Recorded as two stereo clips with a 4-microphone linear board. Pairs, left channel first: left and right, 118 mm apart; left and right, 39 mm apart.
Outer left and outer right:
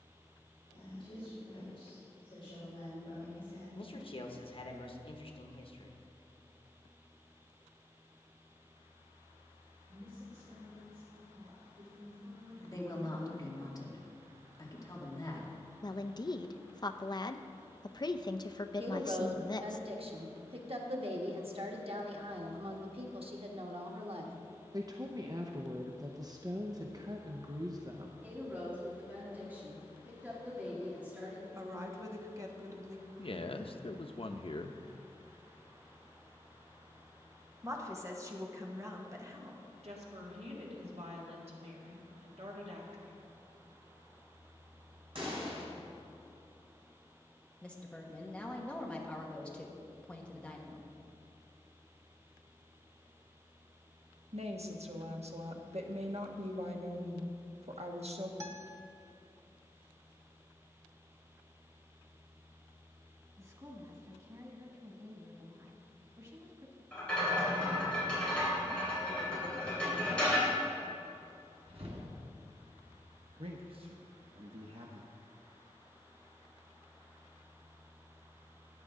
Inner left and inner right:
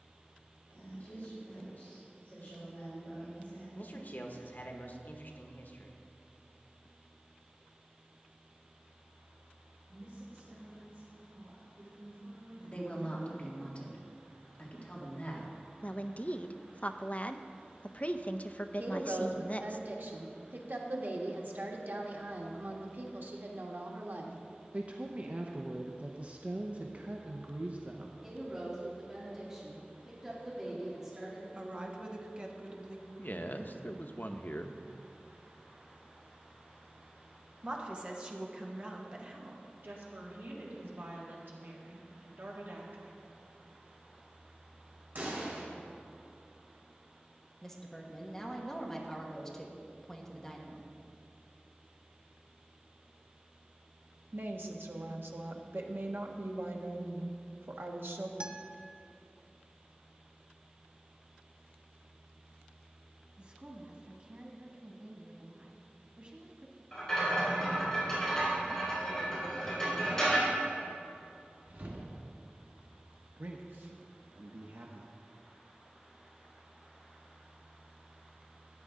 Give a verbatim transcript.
Mister Chios has had a most interesting history. They will not be wanted. I can tell them that. Well, indeed, thought the lad. A pretty thing to forbid my seeing this. Benediction picked up the baby and started down the aisle among the people she had known all her life. They told me afterward that the stones had cut and bruised them. Eva rose with the benediction, picked up the baby and started... Arrived where they could get good sleep? Yes, there was one here. Matvey says she will come round, but how? Jesper handed his violin to Mary and darted after her. Mister Bergman, now I know where my power goes to, pointing to the dynamo. Nay, said Sir Lancelot, but it may not be by name, for I will show you. The schoolmaster carried her to an waiting room, where she was Grace, and be happy.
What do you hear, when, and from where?
0.7 s a woman speaking: 50° left (ahead or behind), 4 m
3.8 s a man speaking: 55° left (ahead or behind), 1.1 m
9.9 s a woman speaking: 70° right (ahead or behind), 3.5 m
12.7 s a woman speaking: 35° left (ahead or behind), 2 m
15.8 s a woman speaking: 40° left (ahead or behind), 0.5 m
18.8 s a woman speaking: 60° right (ahead or behind), 1.4 m
24.7 s a woman speaking: 35° right (ahead or behind), 0.7 m
28.2 s a woman speaking: 15° right (ahead or behind), 1.8 m
31.5 s a woman speaking: 30° right (ahead or behind), 1.2 m
33.2 s a man speaking: 55° left (ahead or behind), 0.7 m
37.6 s a woman speaking: 25° right (ahead or behind), 1.3 m
39.8 s a woman speaking: 65° right (ahead or behind), 1.9 m
45.1 s a pop: 55° right (ahead or behind), 3.5 m
47.6 s a woman speaking: 10° left (ahead or behind), 1.4 m
54.3 s a woman speaking: 70° right (ahead or behind), 1.1 m
58.4 s a guitar: 30° right (ahead or behind), 0.9 m
63.4 s a woman speaking: 35° right (ahead or behind), 1.5 m
66.9 s a rattle: 10° left (ahead or behind), 4 m
71.7 s a whoosh: 65° right (ahead or behind), 1.8 m
73.4 s a man speaking: 55° right (ahead or behind), 0.8 m